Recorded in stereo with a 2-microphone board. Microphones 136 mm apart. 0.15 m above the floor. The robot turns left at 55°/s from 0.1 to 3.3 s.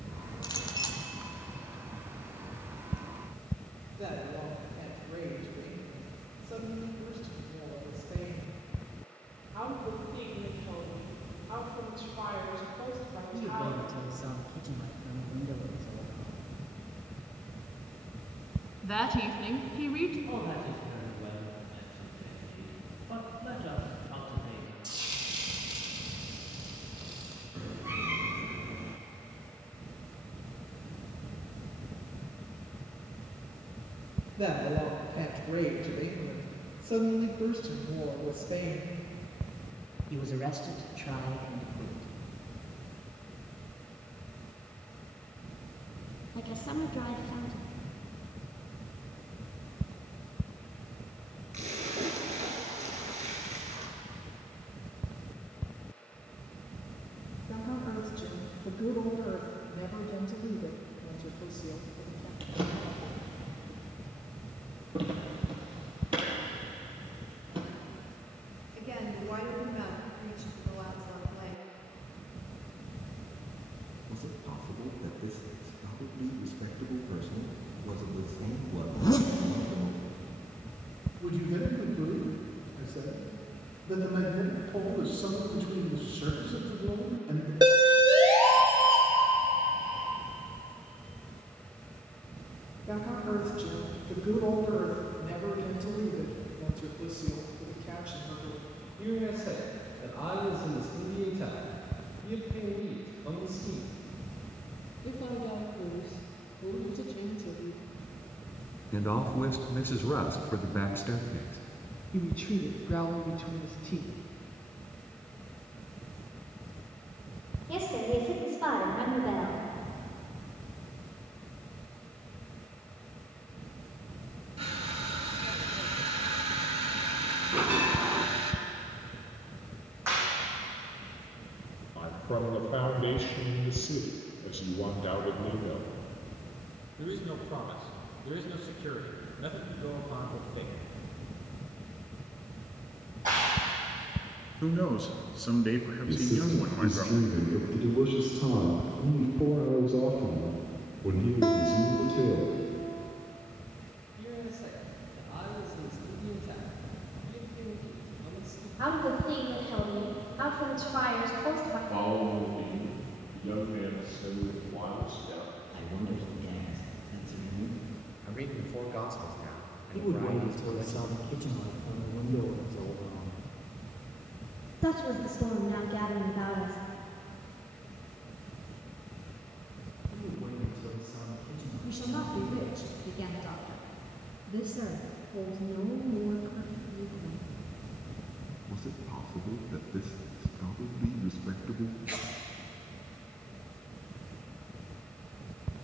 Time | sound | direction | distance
0.4 | a clink | 100° left | 0.9 m
4.0 | a woman speaking | 40° right (ahead or behind) | 5 m
9.5 | a woman speaking | 35° right (ahead or behind) | 4.5 m
13.3 | a man speaking | 30° right (ahead or behind) | 1.9 m
18.8 | a woman speaking | 5° left (ahead or behind) | 1.2 m
20.3 | a man speaking | 55° right (ahead or behind) | 5 m
24.8 | frying | 30° right (ahead or behind) | 3 m
27.6 | a cat meowing | 20° right (ahead or behind) | 0.9 m
34.4 | a woman speaking | 40° right (ahead or behind) | 3 m
40.1 | a man speaking | 5° right (ahead or behind) | 2.5 m
46.4 | a woman speaking | 35° left (ahead or behind) | 1.4 m
51.5 | a splash | 60° right (ahead or behind) | 1.3 m
57.5 | a woman speaking | 30° left (ahead or behind) | 2.0 m
62.4 | a drawer | 40° right (ahead or behind) | 2.5 m
68.7 | a woman speaking | 65° right (ahead or behind) | 4 m
74.1 | a man speaking | 45° right (ahead or behind) | 2.5 m
78.9 | a zipper | 30° left (ahead or behind) | 1.3 m
81.2 | a man speaking | 40° right (ahead or behind) | 4.5 m
87.6 | a siren | 30° right (ahead or behind) | 2.5 m
92.9 | a woman speaking | 5° right (ahead or behind) | 4 m
99.0 | a man speaking | 15° right (ahead or behind) | 3 m
105.0 | a woman speaking | 45° left (ahead or behind) | 2 m
108.9 | a man speaking | 15° left (ahead or behind) | 1.1 m
112.1 | a woman speaking | 10° left (ahead or behind) | 1.2 m
117.7 | a woman speaking | 10° right (ahead or behind) | 4.5 m
124.6 | crushing | 45° right (ahead or behind) | 1.1 m
127.5 | a bell | 15° right (ahead or behind) | 0.6 m
130.1 | a clap | 20° right (ahead or behind) | 5 m
131.9 | a man speaking | 50° left (ahead or behind) | 1.8 m
137.0 | a man speaking | 45° right (ahead or behind) | 2.5 m
143.2 | a clap | 70° right (ahead or behind) | 4.5 m
144.6 | a man speaking | centre (ahead or behind) | 1.4 m
146.1 | a man speaking | 20° right (ahead or behind) | 3 m
151.4 | a guitar | 35° left (ahead or behind) | 1.1 m
154.2 | a man speaking | 50° right (ahead or behind) | 4 m
158.8 | a woman speaking | 30° right (ahead or behind) | 5.5 m
161.9 | a man speaking | 80° right | 6.5 m
165.7 | a man speaking | 45° right (ahead or behind) | 4.5 m
168.2 | a man speaking | 5° left (ahead or behind) | 2.5 m
169.9 | a man speaking | 65° left (ahead or behind) | 2.5 m
174.8 | a woman speaking | 25° left (ahead or behind) | 1.6 m
180.1 | a man speaking | 40° right (ahead or behind) | 4.5 m
181.8 | a woman speaking | 30° left (ahead or behind) | 1.9 m
184.5 | a woman speaking | 35° right (ahead or behind) | 2 m
188.7 | a man speaking | 10° right (ahead or behind) | 1.0 m
192.1 | tearing paper | 10° right (ahead or behind) | 2.5 m